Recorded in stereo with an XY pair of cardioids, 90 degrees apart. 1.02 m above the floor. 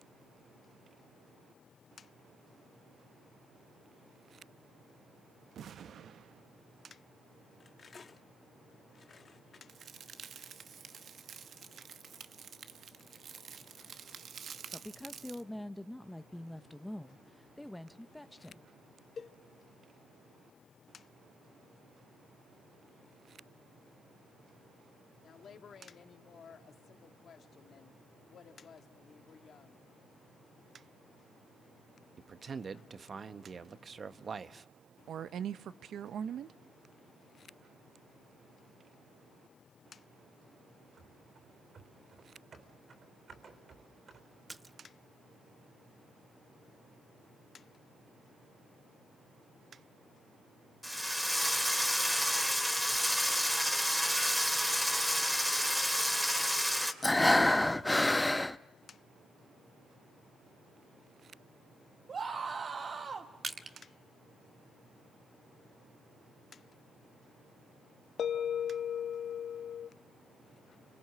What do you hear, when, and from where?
5.5 s an explosion: 65° right, 0.6 m
7.6 s cutlery clinking: 45° left, 1.2 m
9.7 s a crack: 60° right, 0.9 m
14.7 s a woman speaking: 10° left, 0.7 m
19.2 s a cowbell: 50° left, 1.8 m
25.2 s a woman speaking: 60° left, 1.7 m
32.2 s a man speaking: 40° right, 1.0 m
35.1 s a woman speaking: 70° right, 0.6 m
41.0 s running footsteps: 50° right, 4 m
44.5 s a splash: 20° right, 0.7 m
50.8 s a drill: straight ahead, 2.5 m
57.0 s breathing: 15° left, 0.6 m
62.1 s a scream: 45° right, 1.4 m
63.4 s crushing: 30° right, 1.5 m
68.2 s a bell: 70° left, 1.1 m